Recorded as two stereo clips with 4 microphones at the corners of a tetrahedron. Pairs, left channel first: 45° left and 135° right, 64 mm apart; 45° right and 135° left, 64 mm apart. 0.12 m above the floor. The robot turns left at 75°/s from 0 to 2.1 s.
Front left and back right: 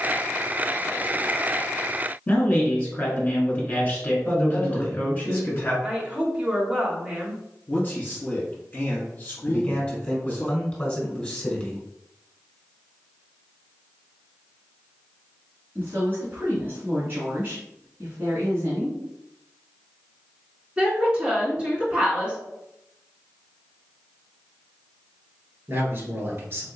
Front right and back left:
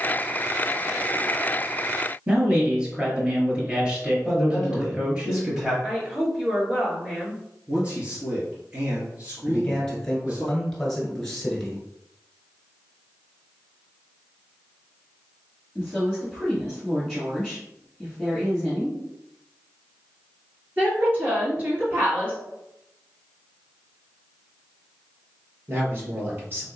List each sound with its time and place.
2.3 s a man speaking: 75° left, 1.4 m
4.2 s a man speaking: 85° left, 1.7 m
5.8 s a woman speaking: 170° right, 1.1 m
7.7 s a man speaking: 80° left, 1.9 m
9.5 s a man speaking: 20° left, 1.3 m
15.8 s a woman speaking: 150° right, 2.0 m
20.8 s a woman speaking: 160° left, 1.9 m
25.7 s a man speaking: straight behind, 1.8 m